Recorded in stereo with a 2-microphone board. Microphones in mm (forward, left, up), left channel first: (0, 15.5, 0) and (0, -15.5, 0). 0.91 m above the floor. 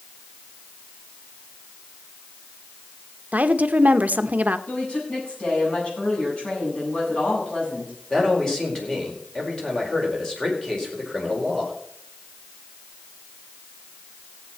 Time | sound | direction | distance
3.3 | a woman speaking | 55° right (ahead or behind) | 0.8 m
4.7 | a woman speaking | 35° left (ahead or behind) | 8.5 m
8.1 | a man speaking | 20° left (ahead or behind) | 4.5 m